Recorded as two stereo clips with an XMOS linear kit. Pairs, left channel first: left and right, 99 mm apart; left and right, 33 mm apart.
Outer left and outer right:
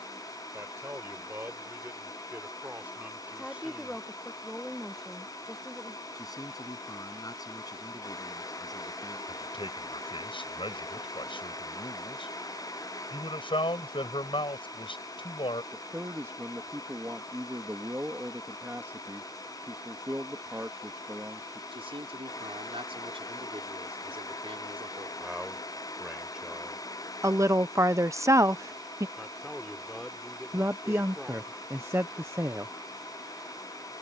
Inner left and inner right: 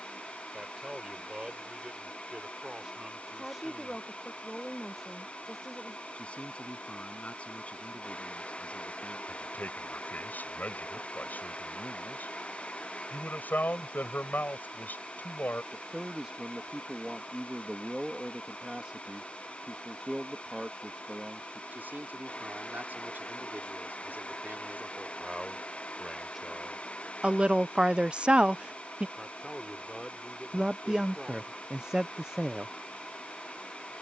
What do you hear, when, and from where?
0.5 s a man speaking: 30° right (ahead or behind); by 4.1 s 10° right (ahead or behind)
3.4 s a woman speaking: 5° left (ahead or behind)
6.2 s a man speaking: 40° left (ahead or behind)
9.3 s a man speaking: 60° left (ahead or behind)
15.7 s a man speaking: 25° right (ahead or behind)
21.7 s a man speaking: 65° right (ahead or behind)
25.2 s a man speaking: 10° right (ahead or behind)
27.2 s a woman speaking: 30° right (ahead or behind)
29.2 s a man speaking: 5° left (ahead or behind)
30.5 s a man speaking: 25° right (ahead or behind)